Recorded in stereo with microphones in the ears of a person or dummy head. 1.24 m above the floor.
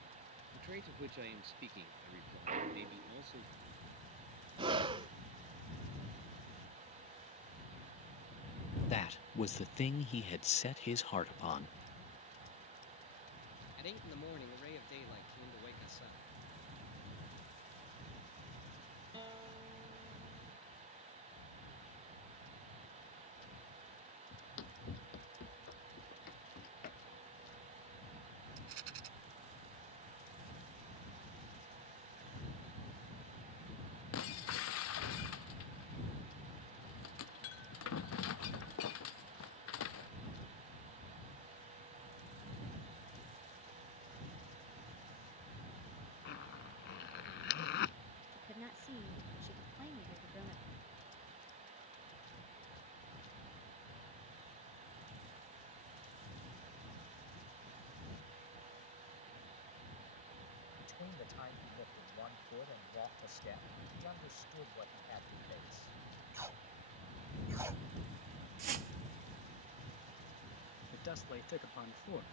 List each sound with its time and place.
0.5 s a man speaking: 50° right (ahead or behind); by 3.5 s 55° right (ahead or behind)
2.5 s a clunk: 40° right (ahead or behind)
4.6 s a scream: 20° right (ahead or behind)
8.9 s a man speaking: 35° left (ahead or behind)
13.8 s a man speaking: 60° left (ahead or behind)
19.1 s a guitar: 25° right (ahead or behind)
24.3 s running footsteps: 65° left (ahead or behind); by 28.2 s 40° left (ahead or behind)
28.6 s a rattle: 80° right
34.1 s breaking glass: 75° left (ahead or behind)
46.2 s a zipper: 55° left (ahead or behind)
48.3 s a woman speaking: 10° right (ahead or behind)
60.8 s a man speaking: 65° left (ahead or behind)
66.3 s tape being pulled: 15° right (ahead or behind)
68.6 s a whoosh: 40° right (ahead or behind)
70.9 s a man speaking: 55° left (ahead or behind)